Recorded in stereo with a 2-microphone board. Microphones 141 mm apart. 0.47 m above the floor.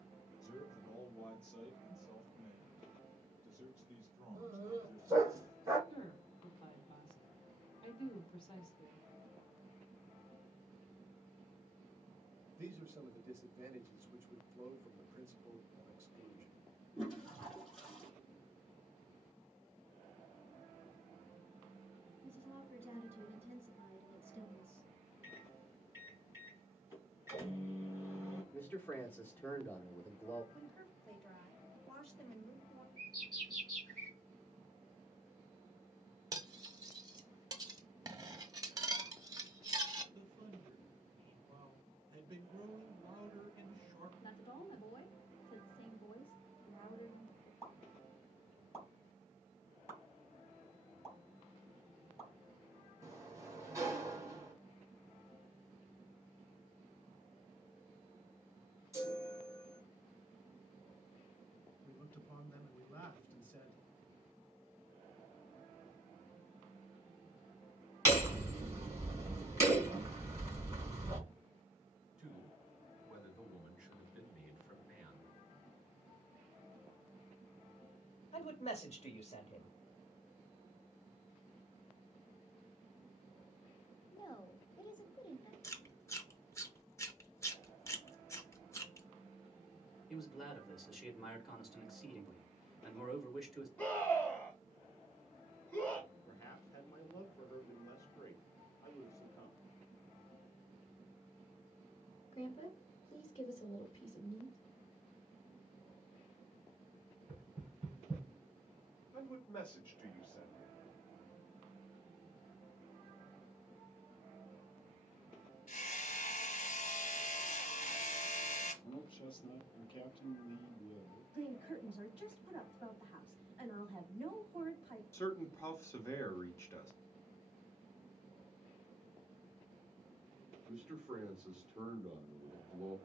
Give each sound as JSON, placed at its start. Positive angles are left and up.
{"t": 0.4, "sound": "a man speaking", "side_deg": 25, "distance_m": 1.0}
{"t": 4.3, "sound": "a dog barking", "side_deg": -25, "distance_m": 1.5}
{"t": 5.9, "sound": "a woman speaking", "side_deg": 40, "distance_m": 1.7}
{"t": 12.6, "sound": "a man speaking", "side_deg": -20, "distance_m": 1.6}
{"t": 17.0, "sound": "a toilet flushing", "side_deg": 0, "distance_m": 2.5}
{"t": 22.2, "sound": "a woman speaking", "side_deg": -15, "distance_m": 3.5}
{"t": 25.2, "sound": "a microwave", "side_deg": -20, "distance_m": 2.5}
{"t": 28.5, "sound": "a man speaking", "side_deg": 15, "distance_m": 0.9}
{"t": 30.5, "sound": "a woman speaking", "side_deg": 5, "distance_m": 1.9}
{"t": 33.0, "sound": "a bird", "side_deg": 5, "distance_m": 2.0}
{"t": 36.3, "sound": "cutlery clinking", "side_deg": -25, "distance_m": 0.6}
{"t": 40.1, "sound": "a man speaking", "side_deg": -30, "distance_m": 2.0}
{"t": 44.2, "sound": "a woman speaking", "side_deg": 40, "distance_m": 1.1}
{"t": 47.6, "sound": "a pop", "side_deg": -15, "distance_m": 2.5}
{"t": 53.0, "sound": "a sliding door", "side_deg": -25, "distance_m": 1.3}
{"t": 58.9, "sound": "a chime", "side_deg": -20, "distance_m": 2.5}
{"t": 61.8, "sound": "a man speaking", "side_deg": 15, "distance_m": 1.8}
{"t": 68.0, "sound": "hammering", "side_deg": -25, "distance_m": 3.5}
{"t": 72.2, "sound": "a man speaking", "side_deg": -5, "distance_m": 2.5}
{"t": 78.3, "sound": "a man speaking", "side_deg": 50, "distance_m": 1.3}
{"t": 84.1, "sound": "a woman speaking", "side_deg": 30, "distance_m": 1.1}
{"t": 85.6, "sound": "chewing", "side_deg": 20, "distance_m": 0.6}
{"t": 90.1, "sound": "a man speaking", "side_deg": 0, "distance_m": 1.9}
{"t": 93.8, "sound": "a scream", "side_deg": 10, "distance_m": 1.7}
{"t": 96.3, "sound": "a man speaking", "side_deg": 25, "distance_m": 1.0}
{"t": 102.3, "sound": "a woman speaking", "side_deg": 40, "distance_m": 1.2}
{"t": 107.3, "sound": "knocking", "side_deg": -5, "distance_m": 2.5}
{"t": 109.1, "sound": "a man speaking", "side_deg": 10, "distance_m": 1.7}
{"t": 115.7, "sound": "hammering", "side_deg": 80, "distance_m": 1.2}
{"t": 118.8, "sound": "a man speaking", "side_deg": 35, "distance_m": 0.8}
{"t": 121.3, "sound": "a woman speaking", "side_deg": -10, "distance_m": 3.0}
{"t": 125.1, "sound": "a man speaking", "side_deg": 20, "distance_m": 1.0}
{"t": 130.7, "sound": "a man speaking", "side_deg": -5, "distance_m": 1.3}